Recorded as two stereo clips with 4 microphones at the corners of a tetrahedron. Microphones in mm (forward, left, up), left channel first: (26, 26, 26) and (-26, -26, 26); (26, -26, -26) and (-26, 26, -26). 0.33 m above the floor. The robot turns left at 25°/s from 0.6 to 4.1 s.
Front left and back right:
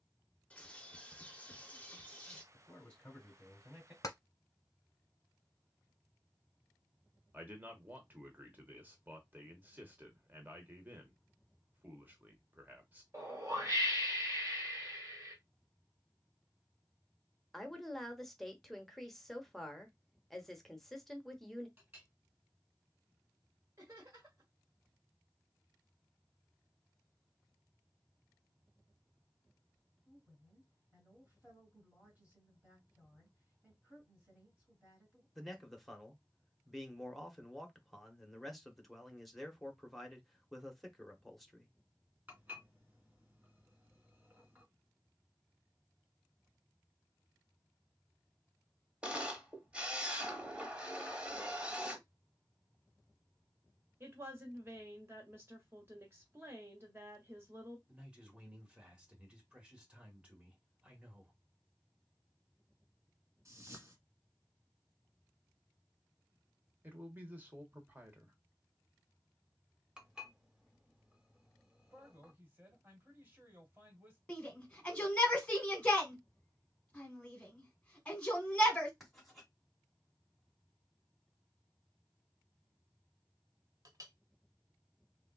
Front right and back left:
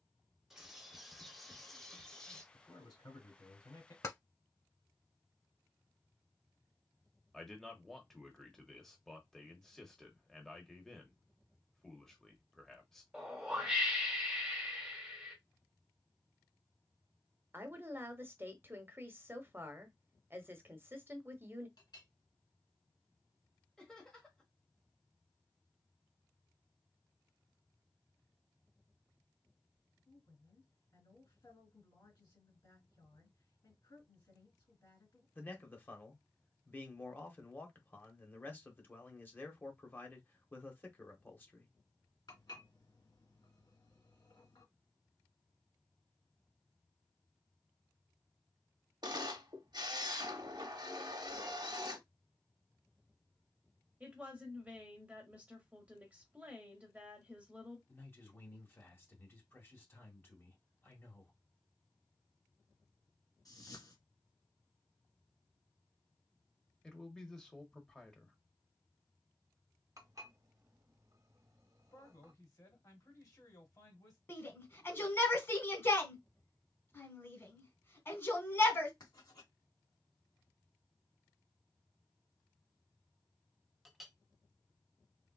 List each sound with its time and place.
0.5 s a bird: 60° left, 0.8 m; by 2.4 s 10° left, 0.8 m
2.5 s a man speaking: 15° right, 2.5 m; by 3.9 s 50° right, 2.5 m
4.0 s tapping: 5° left, 0.7 m; by 4.2 s straight ahead, 0.7 m
7.3 s a man speaking: 120° right, 0.9 m
13.1 s a whoosh: 150° right, 1.7 m
17.5 s a woman speaking: 125° left, 0.9 m
21.8 s a clink: 70° right, 2 m
23.8 s laughter: 120° right, 1.2 m
30.1 s a woman speaking: 65° right, 3 m
35.4 s a man speaking: 35° right, 0.9 m
42.3 s dishes clattering: 70° right, 2.5 m
49.0 s a camera shutter: 150° left, 1.0 m
54.0 s a woman speaking: 165° right, 1.5 m
57.9 s a man speaking: 70° right, 1.6 m
63.5 s a whoosh: 85° right, 1.2 m
66.8 s a man speaking: 110° right, 1.0 m
70.0 s dishes clattering: 145° left, 1.0 m
71.9 s a man speaking: 70° right, 2 m
74.3 s a shout: 15° right, 1.8 m
79.0 s writing: 45° right, 2 m
83.8 s a clink: 140° right, 0.7 m